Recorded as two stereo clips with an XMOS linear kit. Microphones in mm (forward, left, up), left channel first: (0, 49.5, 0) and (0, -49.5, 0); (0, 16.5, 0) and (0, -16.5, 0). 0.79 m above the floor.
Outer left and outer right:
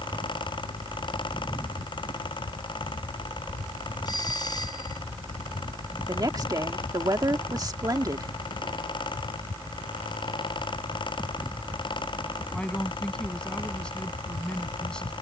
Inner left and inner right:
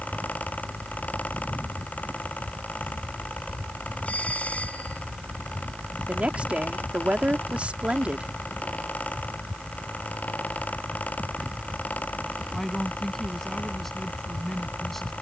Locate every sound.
4.0 s a doorbell: 45° left (ahead or behind)
6.1 s a woman speaking: 40° right (ahead or behind)
12.5 s a woman speaking: 10° left (ahead or behind)